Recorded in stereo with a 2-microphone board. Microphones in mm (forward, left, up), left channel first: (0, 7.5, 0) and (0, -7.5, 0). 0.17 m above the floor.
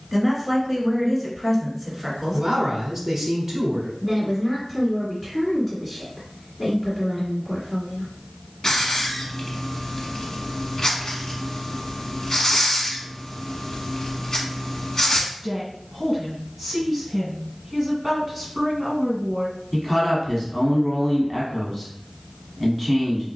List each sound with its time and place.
0.1 s a woman speaking: centre (ahead or behind), 1.8 m
2.3 s a man speaking: 10° right (ahead or behind), 1.1 m
4.0 s a woman speaking: 10° left (ahead or behind), 1.8 m
8.6 s a hiss: 35° left (ahead or behind), 1.0 m
15.3 s a woman speaking: 15° right (ahead or behind), 1.7 m
19.7 s a man speaking: 10° left (ahead or behind), 1.6 m